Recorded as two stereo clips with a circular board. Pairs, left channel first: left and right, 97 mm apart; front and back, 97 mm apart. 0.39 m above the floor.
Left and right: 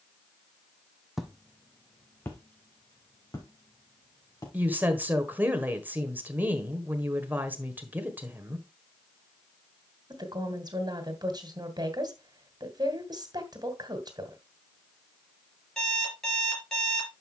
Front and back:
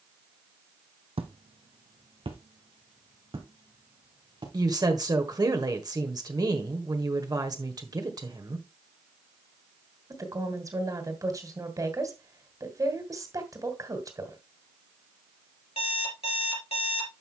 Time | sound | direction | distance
1.2 | footsteps | straight behind | 1.2 m
4.5 | a woman speaking | 155° right | 1.4 m
10.1 | a woman speaking | 130° right | 2 m
15.8 | an alarm clock | 5° left | 3.5 m